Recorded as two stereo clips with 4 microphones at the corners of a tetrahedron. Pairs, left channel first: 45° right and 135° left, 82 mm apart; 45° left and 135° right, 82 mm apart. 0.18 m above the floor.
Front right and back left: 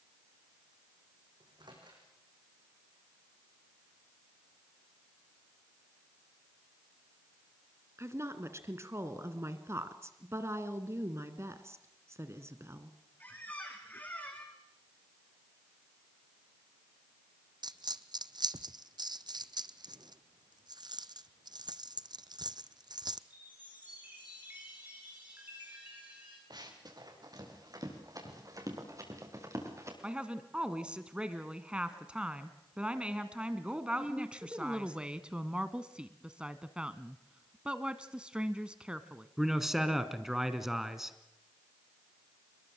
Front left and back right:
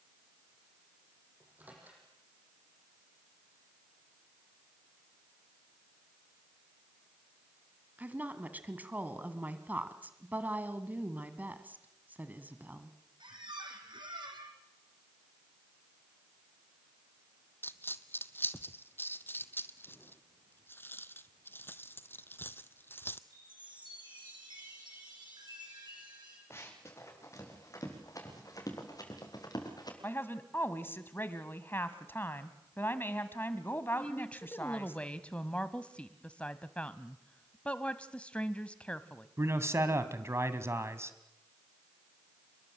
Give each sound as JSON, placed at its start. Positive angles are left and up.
{"t": 1.4, "sound": "a microwave", "azimuth_deg": 155, "distance_m": 6.0}
{"t": 8.0, "sound": "a woman speaking", "azimuth_deg": 165, "distance_m": 1.8}
{"t": 13.2, "sound": "a squeak", "azimuth_deg": -115, "distance_m": 3.0}
{"t": 17.6, "sound": "a dropped coin", "azimuth_deg": 110, "distance_m": 0.8}
{"t": 23.3, "sound": "a chime", "azimuth_deg": -155, "distance_m": 8.5}
{"t": 26.5, "sound": "running footsteps", "azimuth_deg": 105, "distance_m": 7.0}
{"t": 30.0, "sound": "a woman speaking", "azimuth_deg": 70, "distance_m": 1.6}
{"t": 34.0, "sound": "a woman speaking", "azimuth_deg": 85, "distance_m": 1.0}
{"t": 39.4, "sound": "a man speaking", "azimuth_deg": -140, "distance_m": 1.7}